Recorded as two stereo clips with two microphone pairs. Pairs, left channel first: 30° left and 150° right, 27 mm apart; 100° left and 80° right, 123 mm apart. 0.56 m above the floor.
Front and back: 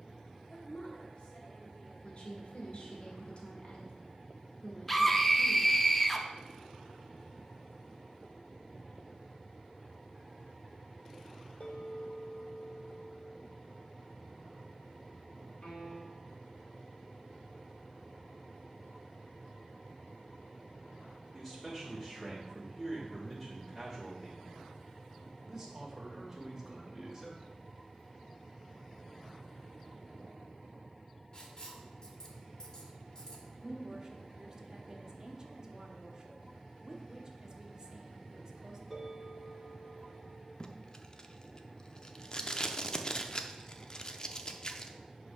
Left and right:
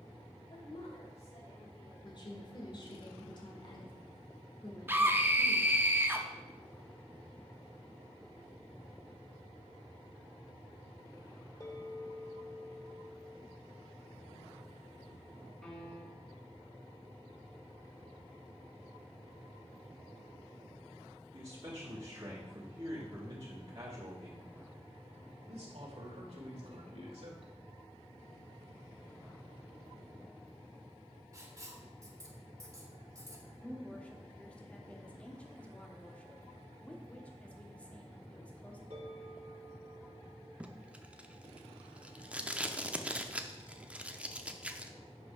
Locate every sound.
0.5 s a woman speaking: 80° left, 3 m
2.0 s a woman speaking: 60° left, 1.5 m
4.9 s a scream: 35° right, 0.7 m
11.6 s a bell: 40° left, 1.0 m
15.6 s a piano: 20° left, 1.5 m
21.3 s a man speaking: 65° right, 1.4 m
25.5 s a man speaking: 85° right, 2 m
31.3 s writing: 20° right, 1.2 m
33.6 s a woman speaking: 170° left, 1.0 m
38.9 s a bell: 55° right, 1.9 m
40.6 s tape being pulled: 5° right, 0.5 m